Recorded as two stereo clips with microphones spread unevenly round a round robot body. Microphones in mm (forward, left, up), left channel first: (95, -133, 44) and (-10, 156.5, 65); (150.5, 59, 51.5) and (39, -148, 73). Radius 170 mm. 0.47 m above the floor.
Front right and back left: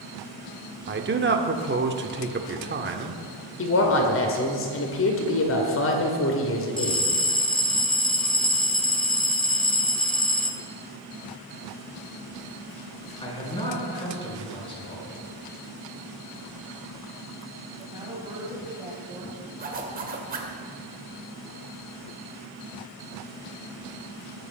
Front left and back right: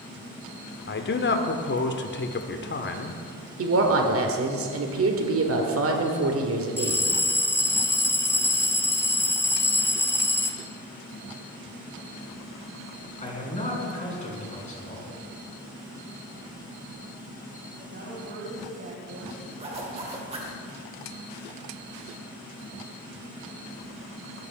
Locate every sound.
0.9 s a man speaking: 60° left, 1.4 m
3.6 s a woman speaking: 110° right, 1.7 m
6.8 s a bell: 5° left, 1.2 m
13.2 s a man speaking: 5° left, 6.5 m
17.8 s a woman speaking: 175° right, 4 m
19.6 s a zipper: 175° left, 1.7 m